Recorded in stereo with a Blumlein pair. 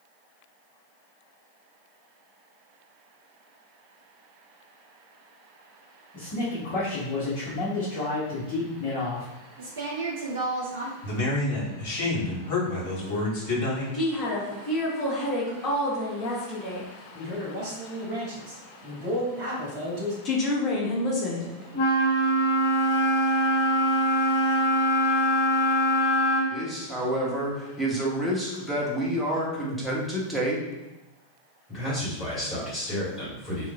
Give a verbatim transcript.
The snake in question was a tremendous drive to deep mid-off. The Spaniards and Gauls on. The marionette, ashamed and hurt by those words, did not eat. He had a fearful headache all day yesterday. He heard a rustling in the branches, and a golden apple fell into his... She drew rein and listened. This, however, is a risk that we are content to take. The passers-by stopped to stare at them, for the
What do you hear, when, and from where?
6.1 s a man speaking: 45° left, 1.0 m
9.6 s a woman speaking: 55° right, 0.6 m
11.0 s a man speaking: 45° left, 1.8 m
13.9 s a woman speaking: 30° left, 1.4 m
17.1 s a man speaking: 40° right, 1.0 m
20.2 s a woman speaking: 25° left, 0.6 m
21.7 s a flute: 60° left, 1.4 m
26.5 s a man speaking: 5° right, 0.8 m
31.7 s a man speaking: 10° left, 1.8 m